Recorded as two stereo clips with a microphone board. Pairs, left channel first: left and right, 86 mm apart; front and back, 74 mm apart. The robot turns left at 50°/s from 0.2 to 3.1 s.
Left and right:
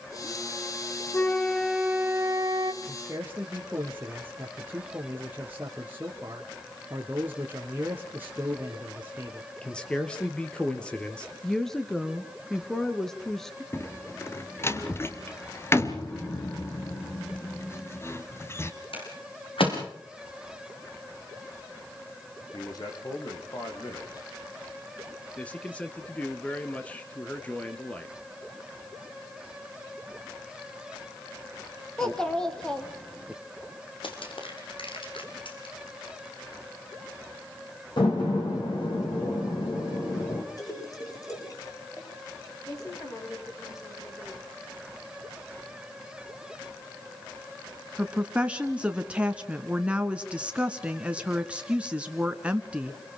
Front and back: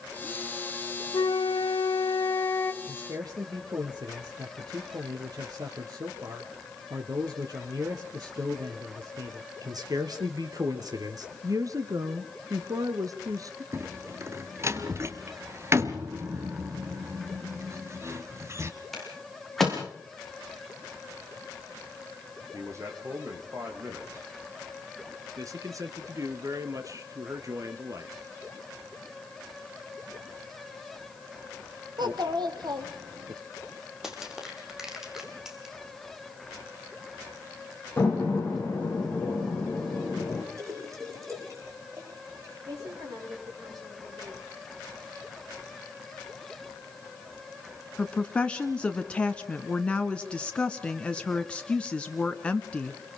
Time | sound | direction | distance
1.1 | a flute | 20° left | 0.9 m
2.8 | a man speaking | 145° right | 3 m
9.6 | a man speaking | 165° left | 2.5 m
11.4 | a woman speaking | 175° left | 1.6 m
13.7 | a door slam | 140° left | 1.7 m
18.9 | a rattle | 90° left | 10 m
22.5 | a man speaking | 130° left | 5 m
25.4 | a man speaking | 160° left | 1.9 m
32.0 | a child speaking | 175° left | 3.5 m
34.0 | crushing | 100° left | 4 m
38.0 | a door slam | 70° left | 7.5 m
40.6 | a splash | 135° left | 8 m
42.7 | a woman speaking | 140° left | 9.5 m
48.0 | a woman speaking | 40° right | 1.1 m